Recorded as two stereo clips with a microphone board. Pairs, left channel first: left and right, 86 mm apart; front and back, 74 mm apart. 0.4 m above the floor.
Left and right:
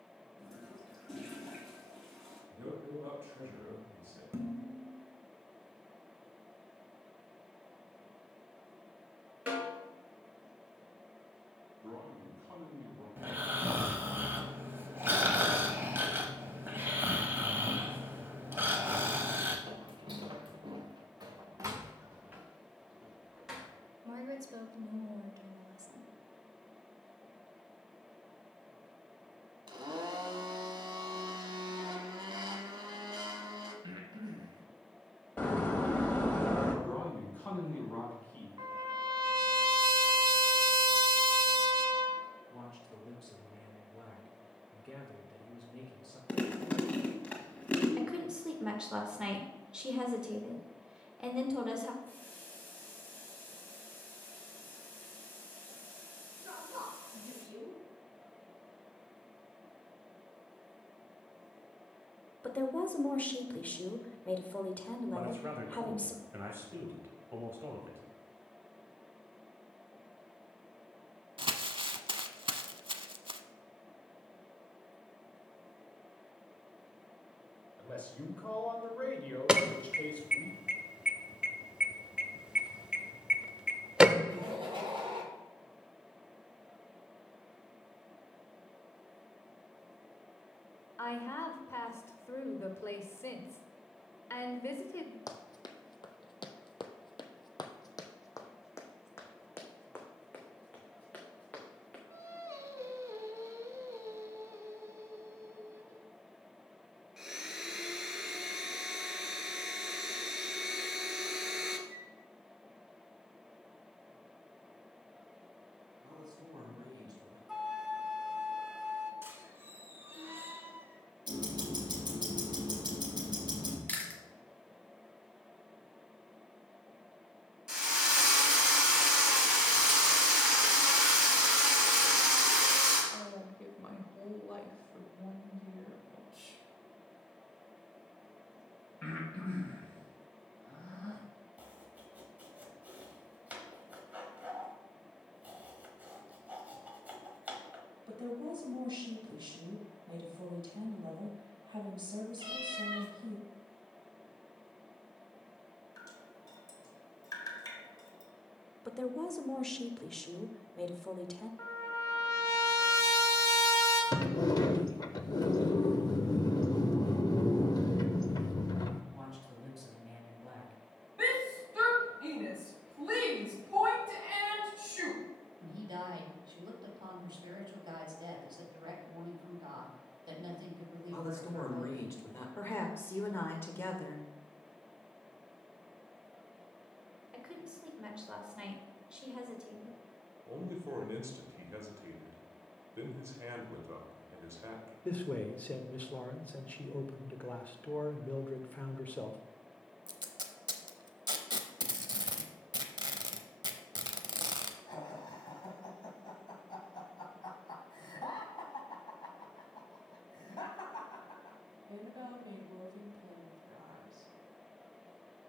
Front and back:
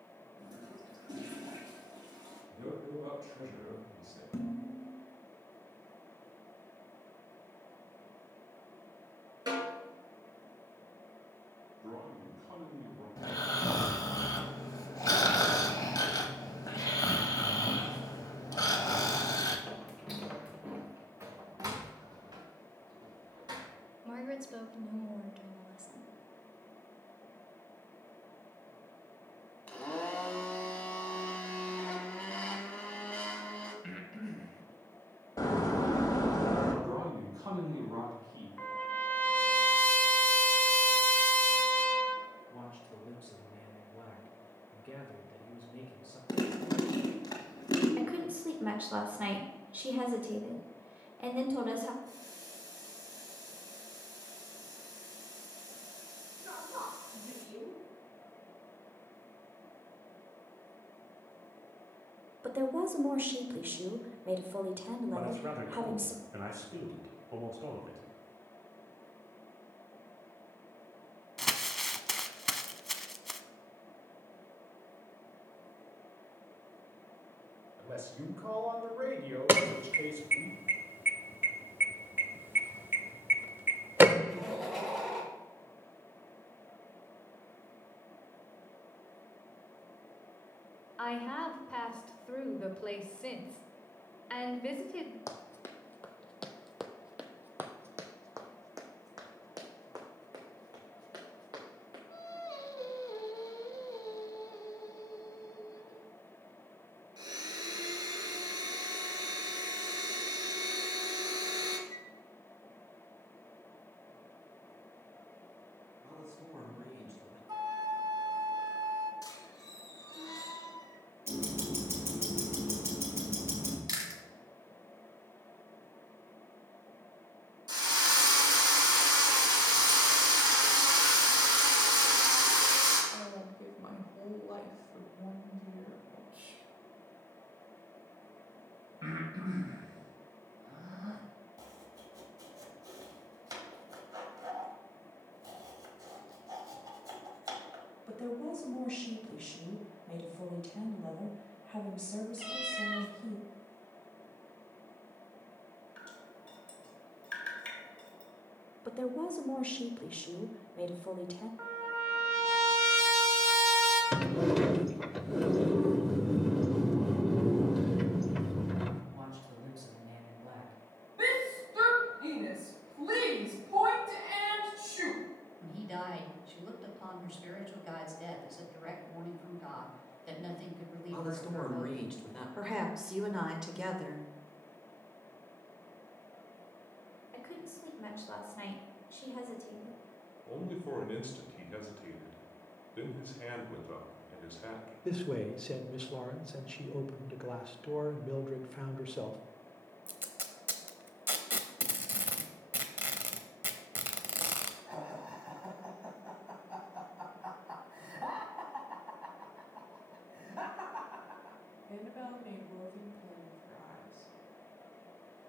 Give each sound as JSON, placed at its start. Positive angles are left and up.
{"t": 0.4, "sound": "a toilet flushing", "azimuth_deg": 180, "distance_m": 3.5}
{"t": 2.5, "sound": "a man speaking", "azimuth_deg": -155, "distance_m": 4.5}
{"t": 4.3, "sound": "dishes clattering", "azimuth_deg": -40, "distance_m": 1.3}
{"t": 9.5, "sound": "a snare drum", "azimuth_deg": -165, "distance_m": 4.5}
{"t": 11.8, "sound": "a man speaking", "azimuth_deg": -155, "distance_m": 4.0}
{"t": 13.2, "sound": "snoring", "azimuth_deg": -25, "distance_m": 1.2}
{"t": 19.7, "sound": "footsteps", "azimuth_deg": -80, "distance_m": 2.0}
{"t": 24.0, "sound": "a woman speaking", "azimuth_deg": -105, "distance_m": 1.1}
{"t": 29.7, "sound": "a blender", "azimuth_deg": -70, "distance_m": 1.3}
{"t": 33.8, "sound": "breathing", "azimuth_deg": -85, "distance_m": 1.6}
{"t": 35.4, "sound": "a door slam", "azimuth_deg": 25, "distance_m": 1.7}
{"t": 36.8, "sound": "a man speaking", "azimuth_deg": 160, "distance_m": 3.0}
{"t": 38.6, "sound": "a trumpet", "azimuth_deg": -65, "distance_m": 0.9}
{"t": 42.5, "sound": "a man speaking", "azimuth_deg": 15, "distance_m": 1.3}
{"t": 46.3, "sound": "chewing", "azimuth_deg": 15, "distance_m": 1.4}
{"t": 48.0, "sound": "a woman speaking", "azimuth_deg": -155, "distance_m": 1.2}
{"t": 52.0, "sound": "a running tap", "azimuth_deg": 160, "distance_m": 2.5}
{"t": 56.4, "sound": "a woman speaking", "azimuth_deg": -135, "distance_m": 2.5}
{"t": 62.4, "sound": "a woman speaking", "azimuth_deg": 150, "distance_m": 0.9}
{"t": 65.1, "sound": "a man speaking", "azimuth_deg": -150, "distance_m": 1.6}
{"t": 71.4, "sound": "crumpling", "azimuth_deg": -85, "distance_m": 0.5}
{"t": 77.8, "sound": "a man speaking", "azimuth_deg": 155, "distance_m": 1.7}
{"t": 79.5, "sound": "an alarm", "azimuth_deg": -160, "distance_m": 0.7}
{"t": 84.3, "sound": "laughter", "azimuth_deg": -90, "distance_m": 3.0}
{"t": 91.0, "sound": "a woman speaking", "azimuth_deg": 65, "distance_m": 1.0}
{"t": 95.3, "sound": "running footsteps", "azimuth_deg": 45, "distance_m": 1.1}
{"t": 102.1, "sound": "singing", "azimuth_deg": -35, "distance_m": 0.9}
{"t": 107.2, "sound": "a blender", "azimuth_deg": -175, "distance_m": 1.1}
{"t": 111.9, "sound": "a flute", "azimuth_deg": -25, "distance_m": 1.6}
{"t": 116.0, "sound": "a man speaking", "azimuth_deg": -130, "distance_m": 3.5}
{"t": 117.5, "sound": "a flute", "azimuth_deg": -175, "distance_m": 0.9}
{"t": 119.2, "sound": "a squeak", "azimuth_deg": -25, "distance_m": 1.3}
{"t": 121.3, "sound": "ticking", "azimuth_deg": -125, "distance_m": 3.0}
{"t": 123.9, "sound": "chewing", "azimuth_deg": 160, "distance_m": 1.7}
{"t": 127.7, "sound": "a drill", "azimuth_deg": -170, "distance_m": 3.5}
{"t": 133.1, "sound": "a woman speaking", "azimuth_deg": 20, "distance_m": 1.3}
{"t": 136.3, "sound": "whispering", "azimuth_deg": -175, "distance_m": 0.8}
{"t": 139.0, "sound": "breathing", "azimuth_deg": 165, "distance_m": 3.0}
{"t": 141.6, "sound": "chopping", "azimuth_deg": -160, "distance_m": 1.5}
{"t": 148.1, "sound": "a woman speaking", "azimuth_deg": -80, "distance_m": 3.0}
{"t": 152.4, "sound": "a cat meowing", "azimuth_deg": -100, "distance_m": 1.3}
{"t": 156.0, "sound": "dripping", "azimuth_deg": 70, "distance_m": 1.6}
{"t": 158.8, "sound": "a woman speaking", "azimuth_deg": 10, "distance_m": 0.8}
{"t": 161.6, "sound": "a trumpet", "azimuth_deg": 135, "distance_m": 1.4}
{"t": 164.1, "sound": "a sliding door", "azimuth_deg": 95, "distance_m": 0.6}
{"t": 169.1, "sound": "a man speaking", "azimuth_deg": -175, "distance_m": 2.5}
{"t": 171.2, "sound": "a shout", "azimuth_deg": -160, "distance_m": 3.5}
{"t": 175.6, "sound": "a woman speaking", "azimuth_deg": -90, "distance_m": 3.0}
{"t": 181.1, "sound": "a man speaking", "azimuth_deg": 75, "distance_m": 1.4}
{"t": 182.6, "sound": "a woman speaking", "azimuth_deg": 110, "distance_m": 1.3}
{"t": 187.3, "sound": "a woman speaking", "azimuth_deg": -20, "distance_m": 1.4}
{"t": 190.5, "sound": "a man speaking", "azimuth_deg": -55, "distance_m": 1.4}
{"t": 195.1, "sound": "a man speaking", "azimuth_deg": 60, "distance_m": 0.8}
{"t": 200.1, "sound": "tape being pulled", "azimuth_deg": -120, "distance_m": 0.8}
{"t": 204.9, "sound": "laughter", "azimuth_deg": 115, "distance_m": 2.0}
{"t": 211.9, "sound": "a woman speaking", "azimuth_deg": -55, "distance_m": 2.0}